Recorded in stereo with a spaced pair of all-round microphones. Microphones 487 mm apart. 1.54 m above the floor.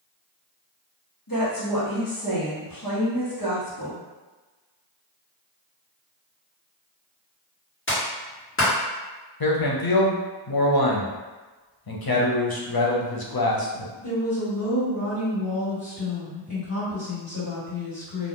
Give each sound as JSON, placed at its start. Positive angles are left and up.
{"t": 1.3, "sound": "a woman speaking", "side_deg": 45, "distance_m": 1.1}
{"t": 7.9, "sound": "a clap", "side_deg": 25, "distance_m": 1.2}
{"t": 9.4, "sound": "a man speaking", "side_deg": 50, "distance_m": 0.6}
{"t": 14.0, "sound": "a woman speaking", "side_deg": 35, "distance_m": 1.5}